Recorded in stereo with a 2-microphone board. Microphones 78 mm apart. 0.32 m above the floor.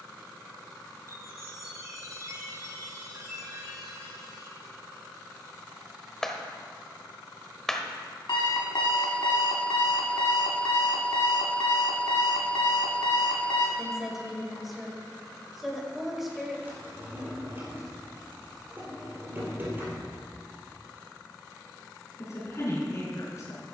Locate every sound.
1.1 s a chime: 40° right (ahead or behind), 2 m
6.2 s a clap: 10° left (ahead or behind), 0.9 m
8.3 s an alarm clock: 65° left (ahead or behind), 1.3 m
13.8 s a woman speaking: centre (ahead or behind), 1.4 m
16.6 s a drawer: 25° right (ahead or behind), 4 m
22.2 s a woman speaking: 40° left (ahead or behind), 3.5 m